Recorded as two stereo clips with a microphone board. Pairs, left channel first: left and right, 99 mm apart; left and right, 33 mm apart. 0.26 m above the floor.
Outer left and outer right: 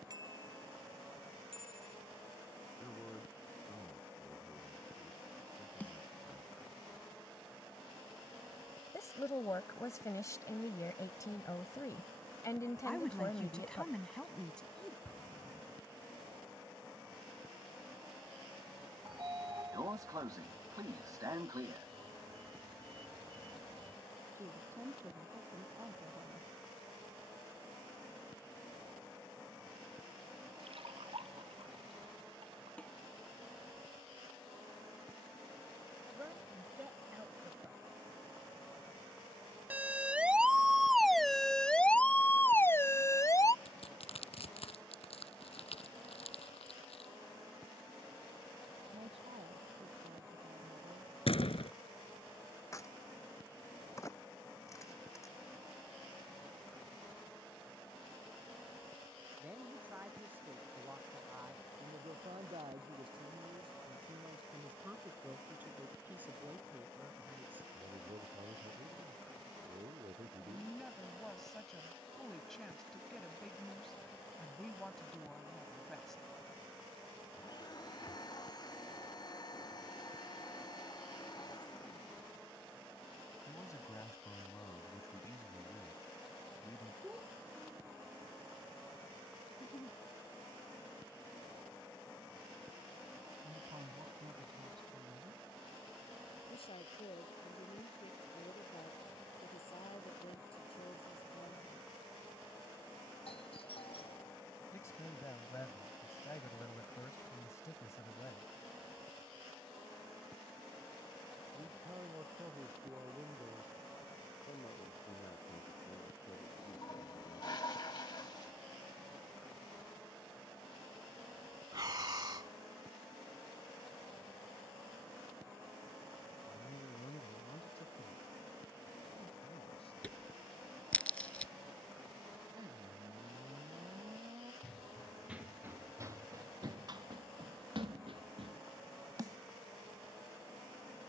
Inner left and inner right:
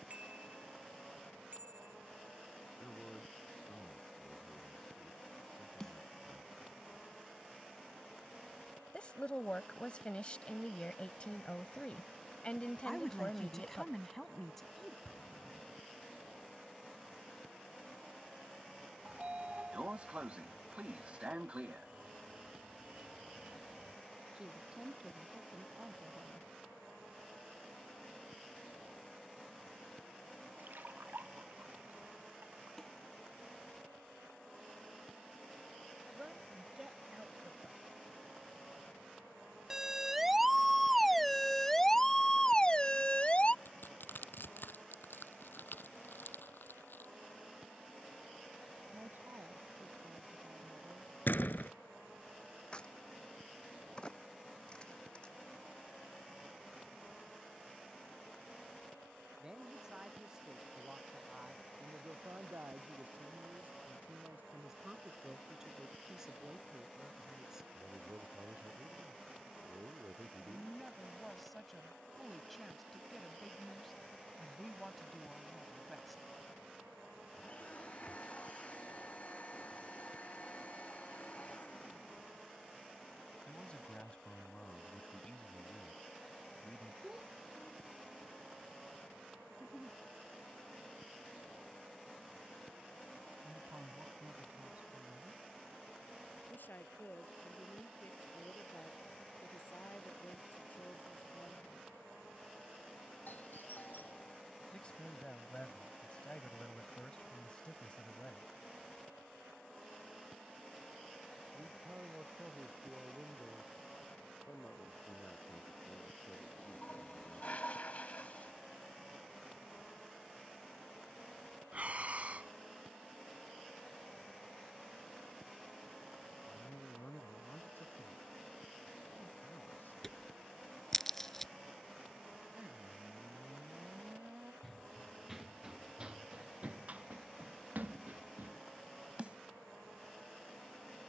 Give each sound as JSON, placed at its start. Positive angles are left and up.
{"t": 0.1, "sound": "a bicycle bell", "side_deg": -40}
{"t": 2.8, "sound": "a man speaking", "side_deg": 15}
{"t": 5.8, "sound": "a snare drum", "side_deg": 15}
{"t": 8.9, "sound": "a woman speaking", "side_deg": 35}
{"t": 12.8, "sound": "a woman speaking", "side_deg": 10}
{"t": 15.1, "sound": "an explosion", "side_deg": 15}
{"t": 19.1, "sound": "a sliding door", "side_deg": -40}
{"t": 24.4, "sound": "a woman speaking", "side_deg": -25}
{"t": 30.6, "sound": "a splash", "side_deg": -70}
{"t": 32.8, "sound": "dishes clattering", "side_deg": 10}
{"t": 36.1, "sound": "a woman speaking", "side_deg": -20}
{"t": 39.7, "sound": "a siren", "side_deg": -15}
{"t": 43.6, "sound": "crushing", "side_deg": 75}
{"t": 48.9, "sound": "a woman speaking", "side_deg": -85}
{"t": 51.3, "sound": "a door slam", "side_deg": 70}
{"t": 52.7, "sound": "a crack", "side_deg": 30}
{"t": 59.4, "sound": "a man speaking", "side_deg": -20}
{"t": 61.8, "sound": "a man speaking", "side_deg": -60}
{"t": 64.5, "sound": "a woman speaking", "side_deg": -15}
{"t": 67.8, "sound": "a man speaking", "side_deg": -70}
{"t": 70.4, "sound": "a woman speaking", "side_deg": 5}
{"t": 77.4, "sound": "a blender", "side_deg": 40}
{"t": 83.5, "sound": "a man speaking", "side_deg": 30}
{"t": 87.0, "sound": "a child speaking", "side_deg": -10}
{"t": 89.5, "sound": "a giggle", "side_deg": 45}
{"t": 93.4, "sound": "a man speaking", "side_deg": -50}
{"t": 96.5, "sound": "a woman speaking", "side_deg": 65}
{"t": 103.3, "sound": "a doorbell", "side_deg": 65}
{"t": 104.7, "sound": "a man speaking", "side_deg": 30}
{"t": 111.5, "sound": "a man speaking", "side_deg": -25}
{"t": 114.4, "sound": "a man speaking", "side_deg": 40}
{"t": 116.6, "sound": "a toilet flushing", "side_deg": 50}
{"t": 121.7, "sound": "breathing", "side_deg": -45}
{"t": 126.5, "sound": "a man speaking", "side_deg": 65}
{"t": 130.0, "sound": "a crack", "side_deg": 10}
{"t": 132.5, "sound": "a man speaking", "side_deg": -45}
{"t": 134.6, "sound": "running footsteps", "side_deg": 5}
{"t": 139.2, "sound": "a snare drum", "side_deg": -40}